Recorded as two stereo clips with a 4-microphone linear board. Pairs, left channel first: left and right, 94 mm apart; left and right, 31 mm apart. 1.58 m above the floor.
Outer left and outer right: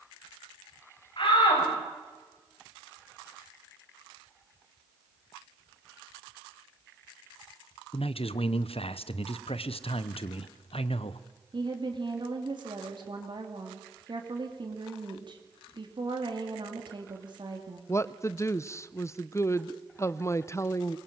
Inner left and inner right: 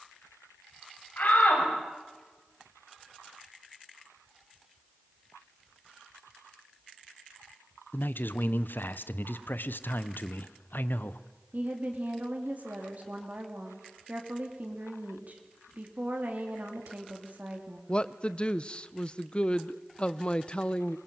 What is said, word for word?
The night is waning fast, and it is precious time to me. I know. He had been handling his letters one by one, carefully fingering each, before laying it on the table beside him. What the deuce was the good of my telling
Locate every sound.
1.2 s a shout: 60° left (ahead or behind), 8 m
7.9 s a man speaking: 85° left, 1.0 m
11.5 s a woman speaking: 55° right (ahead or behind), 3 m
17.9 s a woman speaking: 30° left (ahead or behind), 0.8 m